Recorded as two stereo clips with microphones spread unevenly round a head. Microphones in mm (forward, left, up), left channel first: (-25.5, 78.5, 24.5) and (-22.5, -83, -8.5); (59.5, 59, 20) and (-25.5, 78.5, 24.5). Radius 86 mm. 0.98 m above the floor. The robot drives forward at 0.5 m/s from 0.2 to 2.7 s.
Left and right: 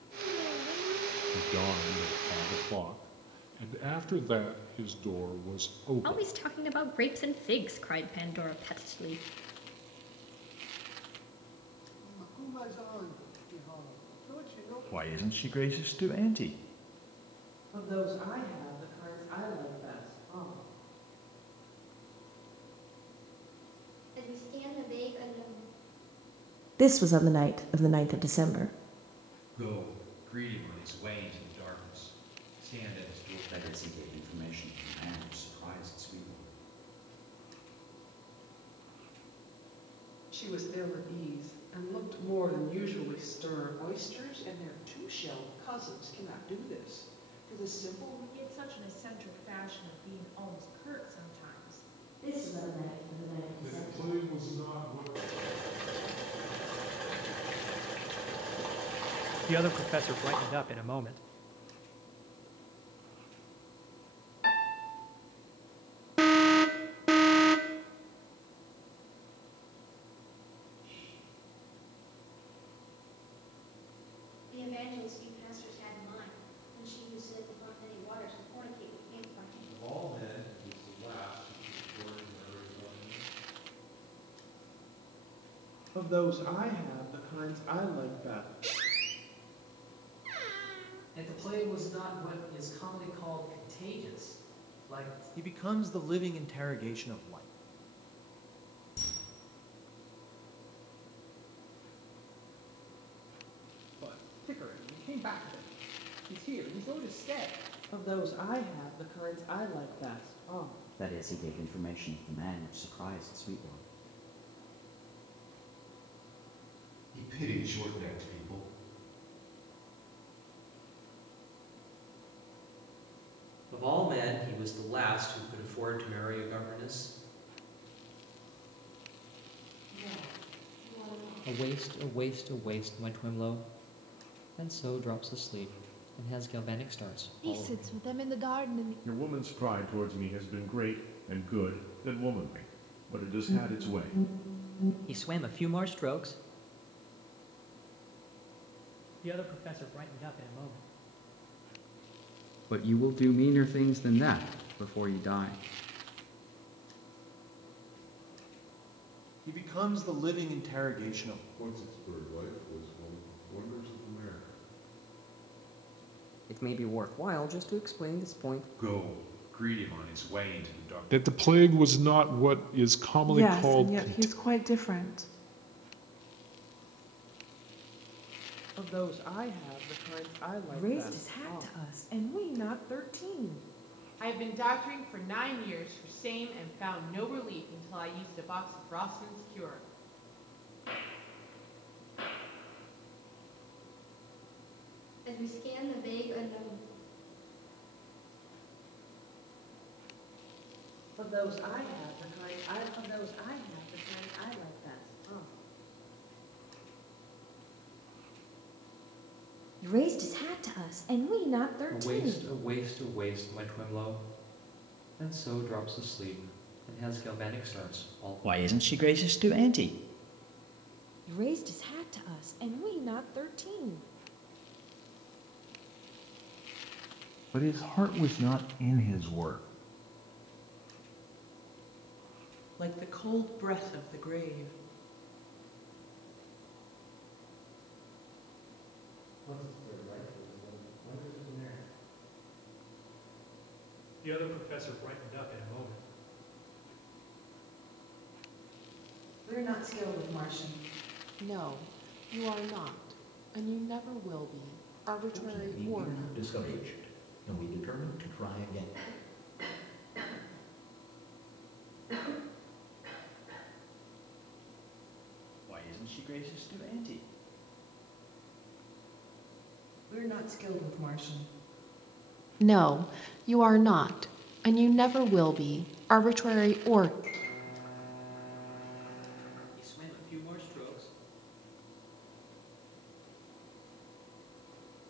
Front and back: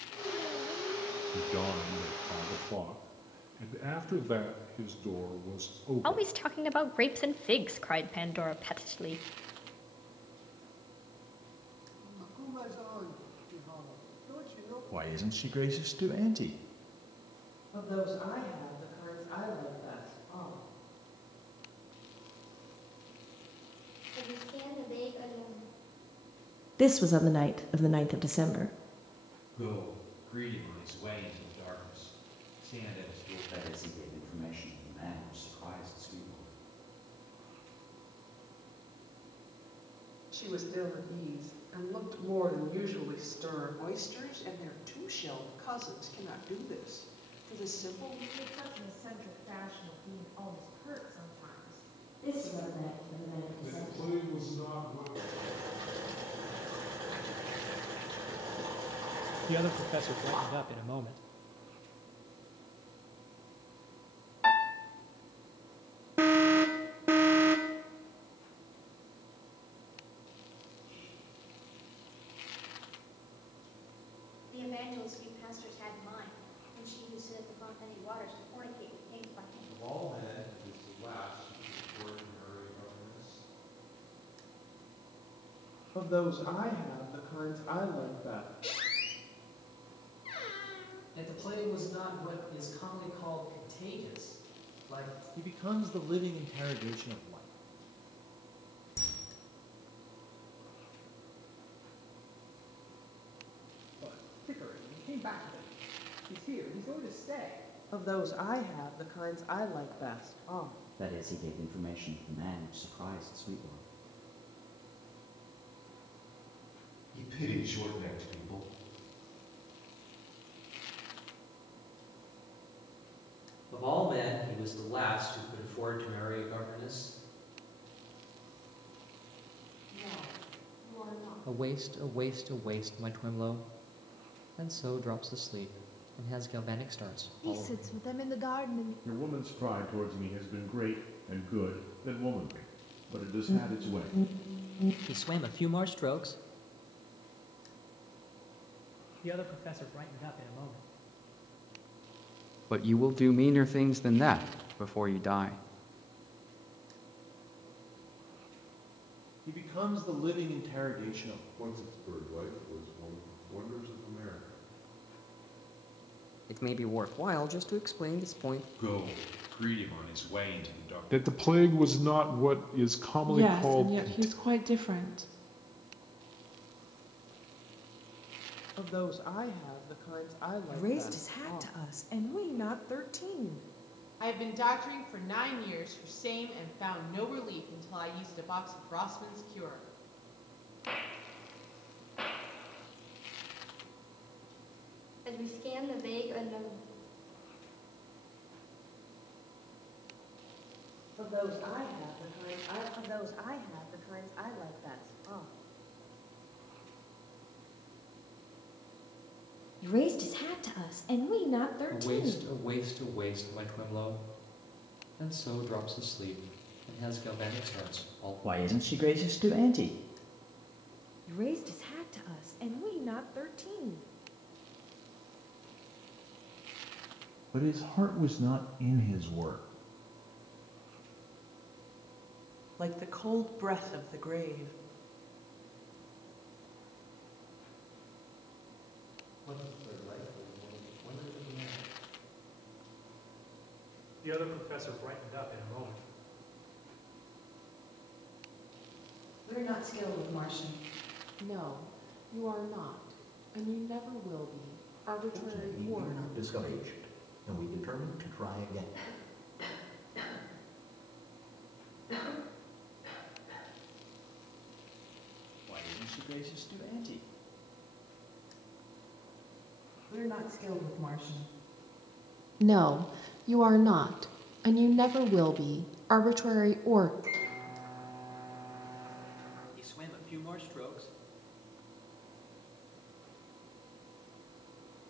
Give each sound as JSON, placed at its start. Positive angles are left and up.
{"t": 1.3, "sound": "a man speaking", "azimuth_deg": -80, "distance_m": 0.8}
{"t": 6.0, "sound": "a woman speaking", "azimuth_deg": 60, "distance_m": 0.8}
{"t": 12.0, "sound": "a man speaking", "azimuth_deg": 150, "distance_m": 2.5}
{"t": 14.9, "sound": "a man speaking", "azimuth_deg": 175, "distance_m": 0.9}
{"t": 17.7, "sound": "a woman speaking", "azimuth_deg": -20, "distance_m": 8.0}
{"t": 24.1, "sound": "a woman speaking", "azimuth_deg": -50, "distance_m": 4.5}
{"t": 26.8, "sound": "a woman speaking", "azimuth_deg": -110, "distance_m": 0.5}
{"t": 29.6, "sound": "a man speaking", "azimuth_deg": -55, "distance_m": 5.5}
{"t": 33.5, "sound": "a man speaking", "azimuth_deg": -100, "distance_m": 5.5}
{"t": 40.3, "sound": "a woman speaking", "azimuth_deg": 130, "distance_m": 5.0}
{"t": 43.8, "sound": "a woman speaking", "azimuth_deg": 30, "distance_m": 3.0}
{"t": 48.3, "sound": "a woman speaking", "azimuth_deg": -130, "distance_m": 6.0}
{"t": 52.2, "sound": "a woman speaking", "azimuth_deg": 10, "distance_m": 8.5}
{"t": 53.6, "sound": "a man speaking", "azimuth_deg": -25, "distance_m": 7.5}
{"t": 55.1, "sound": "boiling", "azimuth_deg": -170, "distance_m": 3.5}
{"t": 59.5, "sound": "a man speaking", "azimuth_deg": -165, "distance_m": 0.5}
{"t": 64.4, "sound": "a piano", "azimuth_deg": 55, "distance_m": 0.9}
{"t": 66.2, "sound": "an alarm", "azimuth_deg": -155, "distance_m": 0.8}
{"t": 70.8, "sound": "whispering", "azimuth_deg": -75, "distance_m": 5.5}
{"t": 74.5, "sound": "a woman speaking", "azimuth_deg": 40, "distance_m": 6.0}
{"t": 79.7, "sound": "a man speaking", "azimuth_deg": 30, "distance_m": 6.5}
{"t": 86.0, "sound": "a woman speaking", "azimuth_deg": -55, "distance_m": 2.0}
{"t": 88.6, "sound": "a squeak", "azimuth_deg": -35, "distance_m": 0.6}
{"t": 91.2, "sound": "a man speaking", "azimuth_deg": 0, "distance_m": 7.5}
{"t": 95.4, "sound": "a man speaking", "azimuth_deg": -170, "distance_m": 0.9}
{"t": 99.0, "sound": "a camera shutter", "azimuth_deg": 35, "distance_m": 8.0}
{"t": 104.0, "sound": "a man speaking", "azimuth_deg": -145, "distance_m": 1.4}
{"t": 107.9, "sound": "a woman speaking", "azimuth_deg": 25, "distance_m": 1.4}
{"t": 111.0, "sound": "a man speaking", "azimuth_deg": 170, "distance_m": 1.2}
{"t": 117.1, "sound": "a man speaking", "azimuth_deg": -20, "distance_m": 8.0}
{"t": 123.7, "sound": "a man speaking", "azimuth_deg": -50, "distance_m": 3.0}
{"t": 129.9, "sound": "a woman speaking", "azimuth_deg": 30, "distance_m": 8.5}
{"t": 131.4, "sound": "a man speaking", "azimuth_deg": 145, "distance_m": 1.1}
{"t": 137.4, "sound": "a woman speaking", "azimuth_deg": -50, "distance_m": 0.6}
{"t": 139.1, "sound": "a man speaking", "azimuth_deg": -140, "distance_m": 1.0}
{"t": 143.5, "sound": "an alarm", "azimuth_deg": 30, "distance_m": 1.2}
{"t": 145.1, "sound": "a man speaking", "azimuth_deg": 0, "distance_m": 0.7}
{"t": 149.2, "sound": "a man speaking", "azimuth_deg": -5, "distance_m": 1.0}
{"t": 152.7, "sound": "a man speaking", "azimuth_deg": 75, "distance_m": 0.7}
{"t": 159.5, "sound": "a man speaking", "azimuth_deg": -150, "distance_m": 1.8}
{"t": 161.6, "sound": "a man speaking", "azimuth_deg": 125, "distance_m": 3.0}
{"t": 166.5, "sound": "a man speaking", "azimuth_deg": 15, "distance_m": 0.7}
{"t": 168.8, "sound": "a man speaking", "azimuth_deg": -15, "distance_m": 1.6}
{"t": 171.1, "sound": "a man speaking", "azimuth_deg": -110, "distance_m": 0.5}
{"t": 173.3, "sound": "a woman speaking", "azimuth_deg": 170, "distance_m": 1.1}
{"t": 178.8, "sound": "a woman speaking", "azimuth_deg": 0, "distance_m": 0.9}
{"t": 180.7, "sound": "a woman speaking", "azimuth_deg": 5, "distance_m": 0.9}
{"t": 184.2, "sound": "a woman speaking", "azimuth_deg": 5, "distance_m": 1.8}
{"t": 190.9, "sound": "a gunshot", "azimuth_deg": 70, "distance_m": 1.6}
{"t": 195.2, "sound": "a woman speaking", "azimuth_deg": 95, "distance_m": 3.5}
{"t": 201.2, "sound": "a woman speaking", "azimuth_deg": -135, "distance_m": 4.0}
{"t": 203.0, "sound": "a woman speaking", "azimuth_deg": 110, "distance_m": 1.8}
{"t": 209.8, "sound": "a woman speaking", "azimuth_deg": -25, "distance_m": 1.2}
{"t": 211.9, "sound": "a man speaking", "azimuth_deg": 5, "distance_m": 2.0}
{"t": 218.4, "sound": "a man speaking", "azimuth_deg": -125, "distance_m": 0.8}
{"t": 221.3, "sound": "a woman speaking", "azimuth_deg": -115, "distance_m": 0.7}
{"t": 227.5, "sound": "a man speaking", "azimuth_deg": 175, "distance_m": 0.6}
{"t": 232.8, "sound": "a woman speaking", "azimuth_deg": 110, "distance_m": 1.5}
{"t": 239.4, "sound": "a man speaking", "azimuth_deg": 35, "distance_m": 7.0}
{"t": 244.2, "sound": "a man speaking", "azimuth_deg": 120, "distance_m": 3.5}
{"t": 249.5, "sound": "a woman speaking", "azimuth_deg": -15, "distance_m": 7.5}
{"t": 251.4, "sound": "a woman speaking", "azimuth_deg": -140, "distance_m": 1.3}
{"t": 255.3, "sound": "a man speaking", "azimuth_deg": 125, "distance_m": 3.5}
{"t": 258.9, "sound": "a cough", "azimuth_deg": -20, "distance_m": 4.0}
{"t": 265.7, "sound": "a man speaking", "azimuth_deg": 5, "distance_m": 1.9}
{"t": 270.1, "sound": "a woman speaking", "azimuth_deg": -125, "distance_m": 6.0}
{"t": 272.6, "sound": "a woman speaking", "azimuth_deg": -170, "distance_m": 0.6}
{"t": 277.2, "sound": "a microwave", "azimuth_deg": 125, "distance_m": 3.5}
{"t": 279.8, "sound": "a man speaking", "azimuth_deg": 60, "distance_m": 2.5}